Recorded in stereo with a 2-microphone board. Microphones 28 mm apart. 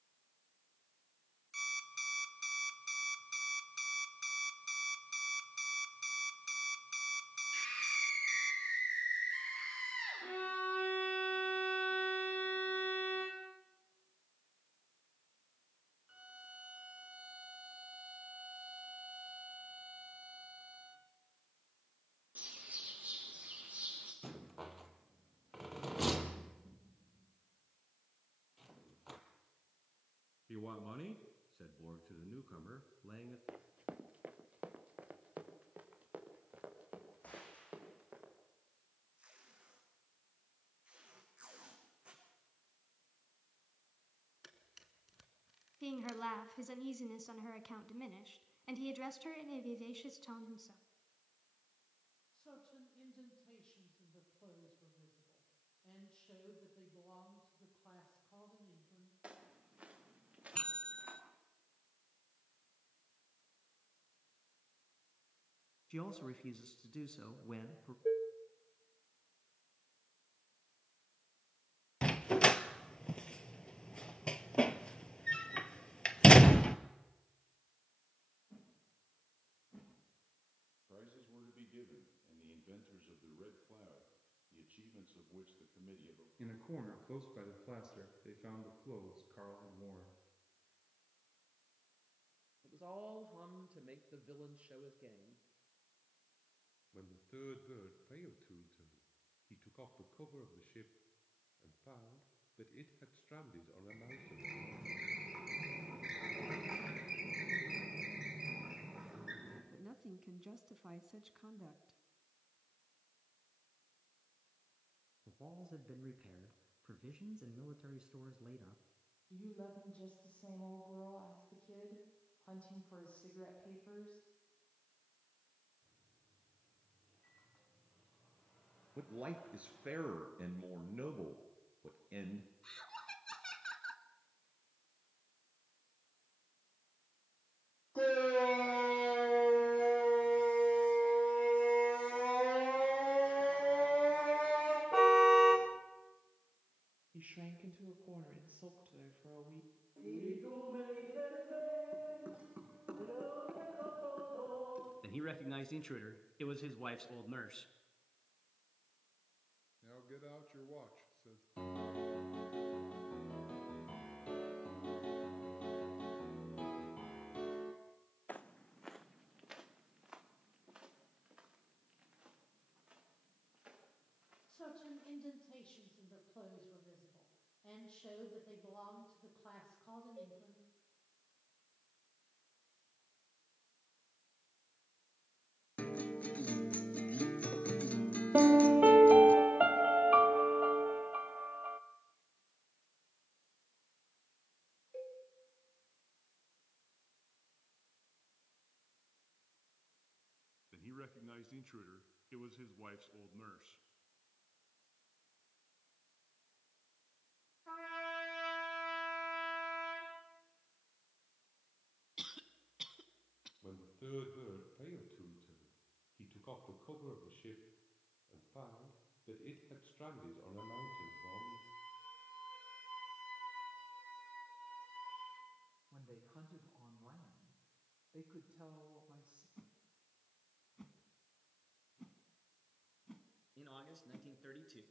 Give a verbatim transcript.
"Do you want money?" said Borg to the newcomer, laying a Seeing her laugh, his uneasiness on her account diminished, and he addressed her in a vivacious tone himself. Certain indentations in the clothes were visible, and showed that they belonged to the class called in England She also refuses to do so when... Per Prizes were to be given, and the inventors of the Red Cloud, the achievements of which the committee of... In a corner close by the plaster, they found the clothes Carl had worn. It was all hung to make the villain show his game. When the third bird failed to return, he took off the cover of the ship and found that it had stranded on a mountain. But nothing can justify such conduct. The walls had been repaired, provisions and military stores laid up. "Do you love him just the same, old girl?" asked the kid, hunting for his cigarette papers. What life is fairer and more noble? What end? He shrank into a corner and sulked there for a week. Then he recognized the intruder. It was his wife's old nurse. "Now get out your watch," says... Certain indentations in the clothes were visible, and showed that they belonged to the class called in England... Then he recognized the intruder. It was his wife's old nurse. When the third bird failed to return, he took off the cover of the ship and found that it had stranded on a mountain from... When they hunted on land, they could tell by... In August nineteen thirty-two,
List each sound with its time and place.
1.5 s an alarm clock: centre (ahead or behind), 1.6 m
7.5 s a scream: 40° left (ahead or behind), 3 m
10.2 s a violin: 75° left (ahead or behind), 3 m
16.1 s a violin: 50° right (ahead or behind), 1.1 m
22.4 s a bird: 80° right, 5 m
24.2 s a rattle: 5° right (ahead or behind), 1.8 m
30.5 s a man speaking: 5° right (ahead or behind), 1.5 m
33.5 s running footsteps: 35° right (ahead or behind), 0.9 m; by 38.2 s 75° right (ahead or behind), 5 m
37.2 s a gunshot: 65° left (ahead or behind), 4 m
39.2 s tape being pulled: 40° right (ahead or behind), 5.5 m
44.4 s a camera shutter: 10° right (ahead or behind), 1.7 m
45.8 s a woman speaking: centre (ahead or behind), 1.5 m
52.3 s a man speaking: 30° left (ahead or behind), 7 m
59.2 s footsteps: 50° right (ahead or behind), 4 m; by 61.2 s 65° right (ahead or behind), 4.5 m
60.5 s a bell: 40° left (ahead or behind), 0.7 m
65.9 s a man speaking: 25° left (ahead or behind), 1.2 m
68.0 s dishes clattering: 50° right (ahead or behind), 1.3 m
72.0 s a dog barking: 35° left (ahead or behind), 0.7 m
78.5 s a whoosh: 50° left (ahead or behind), 9.5 m
80.9 s a man speaking: 70° right (ahead or behind), 4.5 m
86.4 s a man speaking: 25° right (ahead or behind), 3 m
92.6 s a woman speaking: 55° right (ahead or behind), 2.5 m
96.9 s a man speaking: 55° left (ahead or behind), 2.5 m
103.9 s a squeak: 15° right (ahead or behind), 6.5 m
109.7 s a woman speaking: 15° right (ahead or behind), 1.1 m
115.3 s a man speaking: 30° right (ahead or behind), 1.4 m
119.3 s a woman speaking: 50° left (ahead or behind), 5.5 m
125.8 s a microwave: 80° left, 9 m
129.0 s a man speaking: 55° right (ahead or behind), 2 m
132.6 s laughter: 20° left (ahead or behind), 1.4 m
137.9 s a shout: 60° left (ahead or behind), 8 m
144.9 s a car horn: 10° left (ahead or behind), 9.5 m
147.1 s a woman speaking: 70° right (ahead or behind), 4 m
150.0 s laughter: 60° right (ahead or behind), 7 m
155.0 s a man speaking: 20° left (ahead or behind), 1.3 m
159.8 s a man speaking: 15° left (ahead or behind), 2 m
161.6 s a piano: 50° left (ahead or behind), 3.5 m
168.3 s footsteps: 70° left (ahead or behind), 0.6 m; by 175.2 s 45° right (ahead or behind), 6 m
174.5 s a man speaking: 30° left (ahead or behind), 7 m
180.2 s a cowbell: 50° right (ahead or behind), 4 m
185.8 s a guitar: 65° left (ahead or behind), 0.7 m
188.3 s a piano: 75° right (ahead or behind), 0.7 m
194.9 s a cowbell: 40° left (ahead or behind), 7 m
200.7 s a man speaking: 25° right (ahead or behind), 1.2 m
207.7 s a trumpet: 15° left (ahead or behind), 6 m
212.2 s a cough: 20° right (ahead or behind), 1.0 m
213.6 s a man speaking: 60° left (ahead or behind), 4.5 m
220.6 s a flute: 65° left (ahead or behind), 9.5 m
225.9 s a woman speaking: 45° right (ahead or behind), 5 m
229.6 s a whoosh: 20° left (ahead or behind), 1.7 m
233.6 s a man speaking: 5° right (ahead or behind), 2.5 m